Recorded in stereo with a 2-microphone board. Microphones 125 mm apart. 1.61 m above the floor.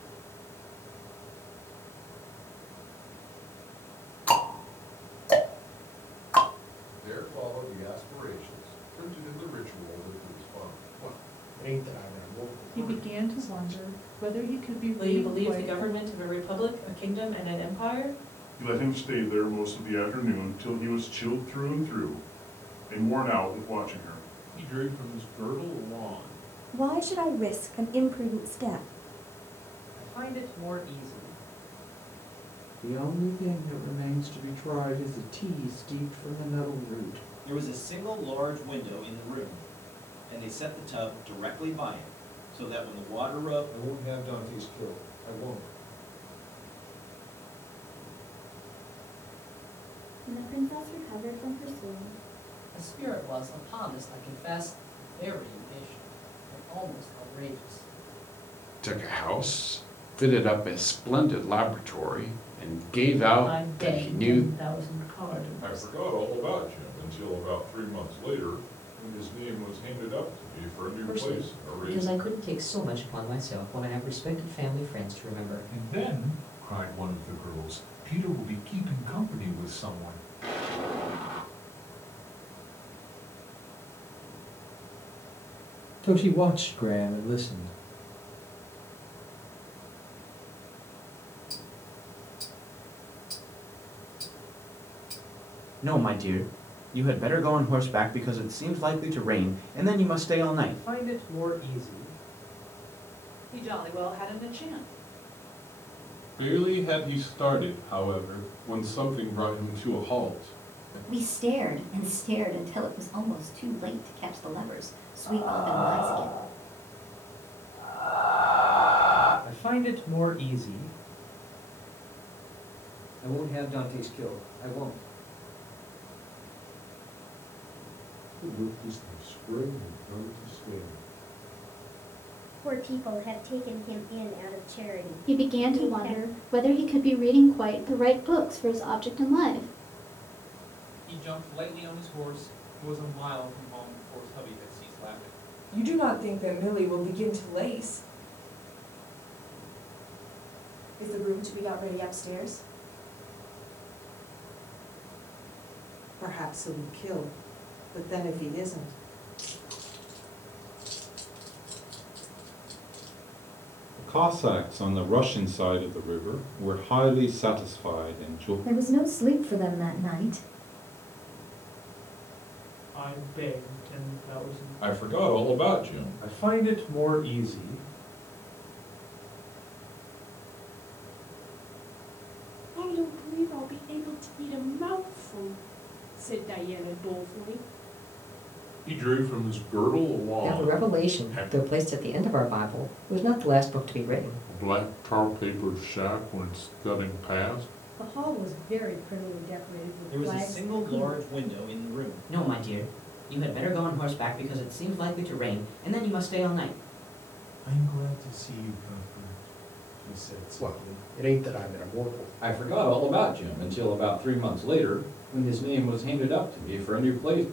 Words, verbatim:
There followed the aspirations printed in the ritual that he was following. Ain't that ironic? He began to wonder whether he could be. Will you believe the government of a republic, a kingdom, and an empire? He let him stay there most of the afternoon till he was chilled through and through and worn out with watching her. He drew from his girdle a wand. Why should I risk an imprudent step? I find it more easy. The only thing that remains to be tried is a tea steeped from the nettle root. There was a single large window in the room, and they set the tub directly by it, so that when the water rubbed... I won't have Dante's killed. I won't. When the princess recovered from her swoon, the spirit was, upon this, I confess, very impatient and almost outrageous. Took a house, fitted up a splendid laboratory, and gave out that he knew... I forgot all about Jim until about three months later, when his name was handed up to me for a new Personally, place. A because I couldn't take so much upon myself when I have respected family friends to remember. And then, cried one of the girls, Peter will be keeping company with someone. Toshi watched Graham and listened. No, my dear. You had better go on horseback because it seems likely to rain, and then you must stay all night. Find it more easy. He jolly well had an enchant. Barely had he started, however, when something brought him to a halt. We stared and stared until it was almost too late to catch the levers, sweep off and rise again. I find it more easy. I won't have Dante's killed. I won't. The look is the spring had come to stay. Poor people had taken him in out of charity. He began to wonder whether he could be reading quite the right books for his object in life. He jumped lightly on his horse and was a mile from home before his hubby had ceased laughing. You do not think that Millie will begin to lace? Is the room to be got ready upstairs? Perhaps he'll be killed. But then if he isn't... The Cossacks on the Russian side of the river were highly satisfied and joyful. There was no sleep for them that night. I begged ten thousand. I forgot all about Jim. I find it more easy. I don't believe I'll be able to eat a mouthful, said Diana dolefully. He drew from his girdle a wand. Now the Revelation, though placed at the end of our Bible, was not the last book to be written. A black tar-papered shack went scudding past. The hall was very prettily decorated with There was flags a single large window in the room. No, my dear. You had better go on horseback because it seems likely to rain, and then you must stay all night. I'm glad to see you, Cuthbert, he said simply. Well, it ain't that I'm immortal. I forgot all about Jim until about three months later, when his name was handed up to me for a new place.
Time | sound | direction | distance
4.3 | ticking | 10° left (ahead or behind) | 0.5 m
7.0 | a man speaking | 10° right (ahead or behind) | 1.4 m
11.0 | a man speaking | 25° right (ahead or behind) | 1.2 m
12.8 | a woman speaking | 10° right (ahead or behind) | 0.6 m
15.0 | a woman speaking | 40° left (ahead or behind) | 1.1 m
18.6 | a man speaking | 25° left (ahead or behind) | 1.2 m
24.6 | a man speaking | 10° right (ahead or behind) | 0.7 m
26.7 | a woman speaking | 20° right (ahead or behind) | 0.5 m
30.0 | a man speaking | 25° left (ahead or behind) | 1.2 m
32.8 | a woman speaking | 50° left (ahead or behind) | 1.2 m
37.5 | a man speaking | 55° right (ahead or behind) | 1.1 m
43.7 | a man speaking | 45° left (ahead or behind) | 1.0 m
50.3 | a woman speaking | 20° right (ahead or behind) | 1.5 m
52.7 | a man speaking | 15° right (ahead or behind) | 1.5 m
58.8 | a man speaking | 10° left (ahead or behind) | 0.5 m
63.4 | a woman speaking | centre (ahead or behind) | 1.1 m
65.6 | a man speaking | 15° right (ahead or behind) | 1.3 m
71.1 | a man speaking | 20° right (ahead or behind) | 1.4 m
75.7 | a man speaking | 65° right (ahead or behind) | 1.1 m
80.4 | an explosion | 5° left (ahead or behind) | 0.9 m
86.0 | a man speaking | 50° left (ahead or behind) | 0.7 m
91.5 | ticking | centre (ahead or behind) | 1.3 m
95.8 | a man speaking | 30° right (ahead or behind) | 0.5 m
100.7 | a man speaking | 25° left (ahead or behind) | 0.6 m
103.5 | a woman speaking | 15° right (ahead or behind) | 1.2 m
106.4 | a man speaking | 35° left (ahead or behind) | 1.2 m
111.1 | a woman speaking | 65° right (ahead or behind) | 0.7 m
115.3 | breathing | 45° left (ahead or behind) | 0.9 m
119.5 | a man speaking | 70° left (ahead or behind) | 0.6 m
123.2 | a man speaking | 15° left (ahead or behind) | 0.8 m
128.4 | a man speaking | 50° right (ahead or behind) | 0.7 m
132.6 | a woman speaking | 20° right (ahead or behind) | 0.5 m
135.3 | a woman speaking | 5° right (ahead or behind) | 0.8 m
141.1 | a man speaking | 15° right (ahead or behind) | 1.4 m
145.7 | a woman speaking | 60° right (ahead or behind) | 1.0 m
151.0 | a woman speaking | 30° right (ahead or behind) | 0.9 m
156.2 | a woman speaking | 20° left (ahead or behind) | 1.1 m
159.4 | chewing | 10° left (ahead or behind) | 0.9 m
164.0 | a man speaking | 80° right | 0.6 m
168.7 | a woman speaking | 20° right (ahead or behind) | 0.6 m
172.9 | a woman speaking | 50° left (ahead or behind) | 1.2 m
174.8 | a man speaking | 60° left (ahead or behind) | 0.7 m
176.2 | a man speaking | 50° left (ahead or behind) | 0.9 m
182.8 | a woman speaking | 20° right (ahead or behind) | 0.6 m
188.9 | a man speaking | centre (ahead or behind) | 1.0 m
190.4 | a man speaking | 80° right | 0.6 m
194.5 | a man speaking | 40° left (ahead or behind) | 0.5 m
198.0 | a woman speaking | 65° right (ahead or behind) | 0.7 m
200.1 | a man speaking | 55° right (ahead or behind) | 0.9 m
202.3 | a man speaking | 45° left (ahead or behind) | 1.2 m
207.6 | a man speaking | 20° right (ahead or behind) | 1.5 m
210.6 | a man speaking | 10° right (ahead or behind) | 0.9 m
212.4 | a man speaking | 25° right (ahead or behind) | 0.7 m